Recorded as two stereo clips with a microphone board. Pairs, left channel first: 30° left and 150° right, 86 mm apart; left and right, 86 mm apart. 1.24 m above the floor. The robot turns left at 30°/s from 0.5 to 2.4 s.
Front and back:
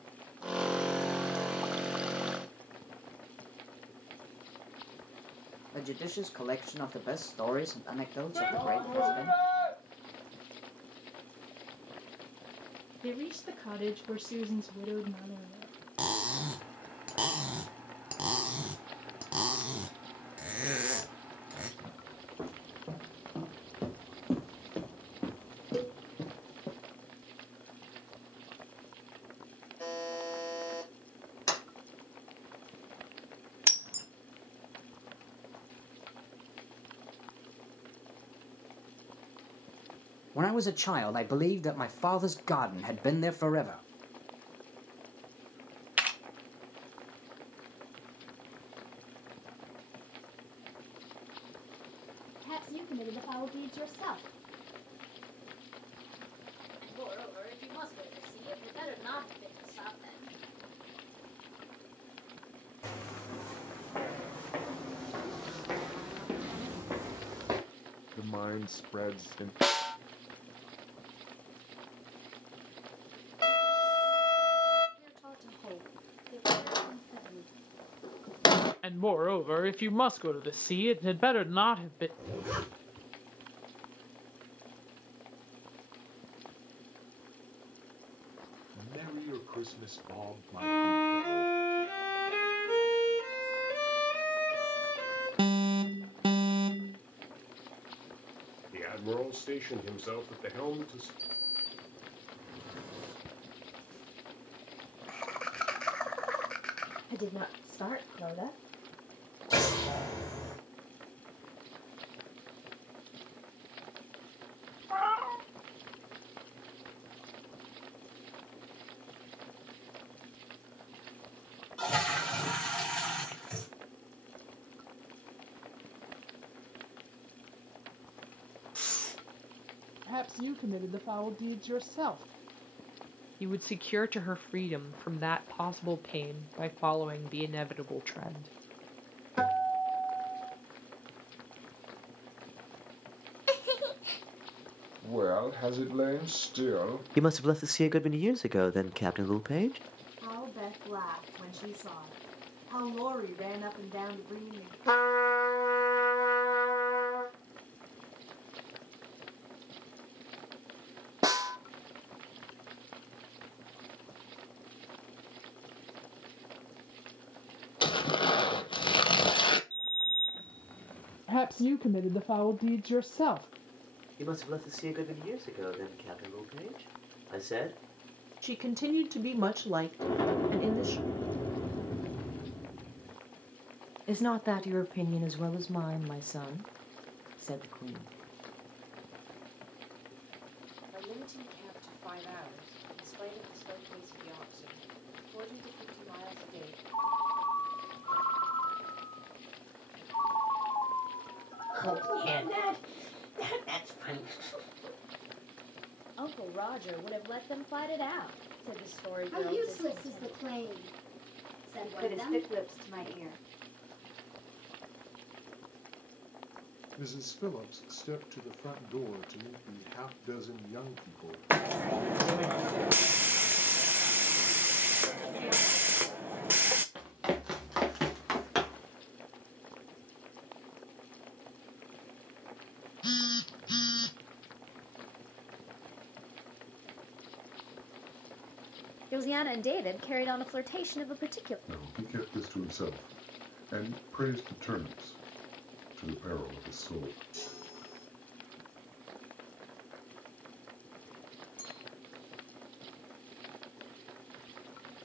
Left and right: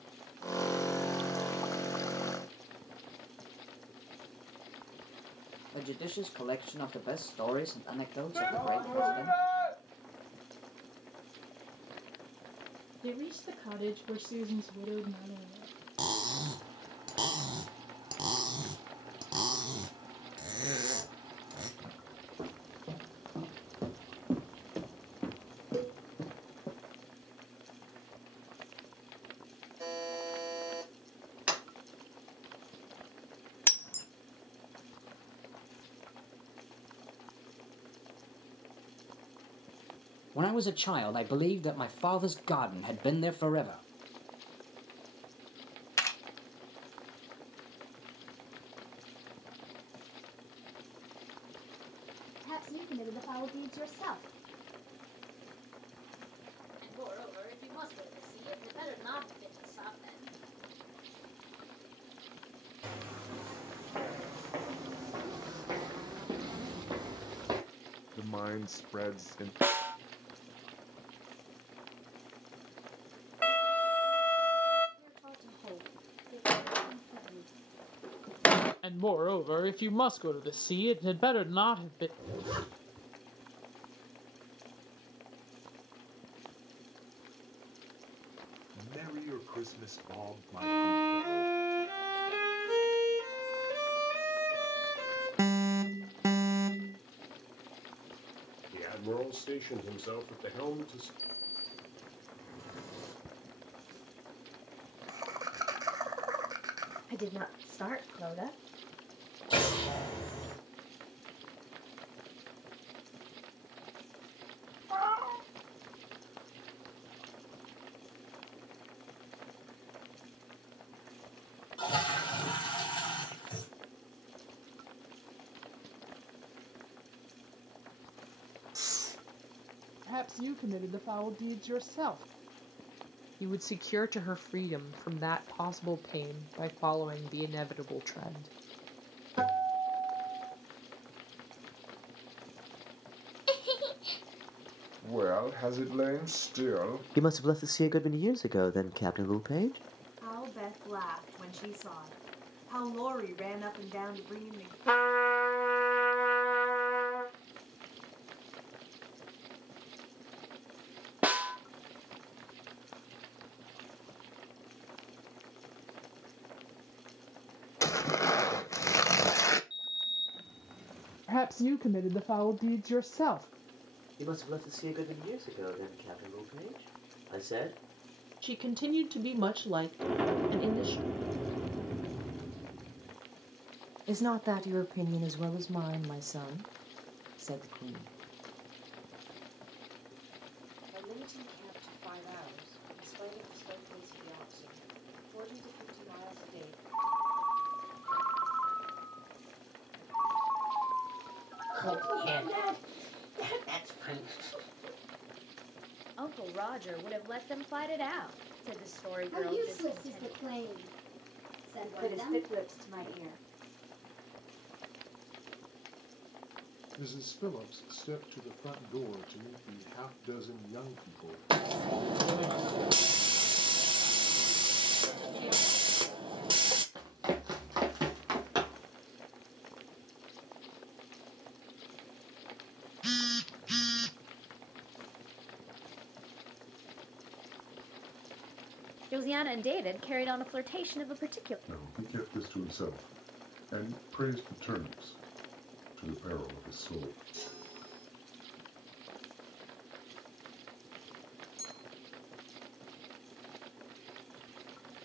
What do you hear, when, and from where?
5.7 s a man speaking: 80° left, 1.5 m
8.3 s a shout: 25° left, 1.3 m
13.0 s a woman speaking: 75° right, 1.6 m
16.0 s cutlery clinking: 80° right, 1.1 m
21.8 s footsteps: 95° right, 3 m; by 26.7 s 65° left, 2 m
25.7 s a cowbell: 55° right, 1.2 m
29.8 s a buzzer: 40° right, 3.5 m
31.5 s a sliding door: 20° right, 3 m
33.7 s breaking glass: 150° left, 0.9 m
40.4 s a man speaking: 80° left, 0.9 m
46.0 s a camera shutter: 140° left, 1.1 m
52.4 s a woman speaking: 45° left, 1.9 m
56.8 s a woman speaking: 40° right, 4 m
62.8 s footsteps: 30° right, 4.5 m; by 67.6 s 115° right, 2 m
68.2 s a man speaking: 45° left, 0.6 m
69.6 s a snare drum: 65° right, 0.6 m
73.4 s a violin: 20° left, 0.7 m
75.0 s a woman speaking: 60° right, 2.5 m
76.5 s a door slam: 15° left, 0.6 m
78.8 s a woman speaking: 105° left, 0.6 m
82.2 s a zipper: 80° right, 3 m
88.7 s a man speaking: 140° right, 1.6 m
90.6 s a violin: 35° right, 1.9 m
95.4 s an alarm: 145° right, 0.5 m
98.7 s a man speaking: 100° left, 1.8 m
101.2 s a sliding door: 140° left, 1.9 m
103.2 s laughter: 50° right, 0.5 m
107.1 s a woman speaking: 10° left, 1.9 m
109.5 s an explosion: 75° left, 2.5 m
114.9 s a cat meowing: 80° right, 0.8 m
121.8 s a toilet flushing: 110° left, 1.8 m
128.8 s breathing: 45° right, 1.4 m
130.1 s a woman speaking: 125° right, 0.7 m
133.4 s a woman speaking: 95° left, 0.6 m
139.4 s a guitar: 70° right, 1.5 m
143.5 s a giggle: 90° left, 0.6 m
145.0 s a man speaking: 145° right, 1.7 m
147.2 s a man speaking: 125° left, 0.5 m
150.2 s a woman speaking: 170° left, 2.5 m
154.9 s a trumpet: 20° left, 1.2 m
161.2 s a snare drum: 155° right, 0.6 m
167.8 s tearing paper: 35° left, 0.5 m
169.7 s a sliding door: 20° right, 0.9 m
171.3 s a woman speaking: 40° left, 0.5 m
174.2 s a man speaking: 75° right, 3.5 m
178.4 s a woman speaking: 100° right, 1.2 m
180.0 s an explosion: 10° right, 1.5 m
184.1 s a woman speaking: 45° right, 1.1 m
190.9 s a woman speaking: 75° right, 3.5 m
196.9 s a ringtone: 15° left, 1.0 m
201.7 s laughter: 40° right, 3 m
206.2 s a woman speaking: straight ahead, 1.7 m
209.3 s a woman speaking: 85° right, 3.5 m
211.8 s a woman speaking: 45° right, 3 m
217.0 s a man speaking: 75° left, 1.6 m
221.5 s a hiss: 85° right, 0.6 m
226.9 s running footsteps: 80° right, 1.9 m; by 228.9 s 60° right, 4 m
233.0 s a phone buzzing: straight ahead, 0.6 m
239.1 s a woman speaking: 25° right, 0.7 m
241.7 s a man speaking: 80° left, 2.5 m
247.3 s a chime: 30° right, 5 m
251.6 s a clink: 40° right, 3.5 m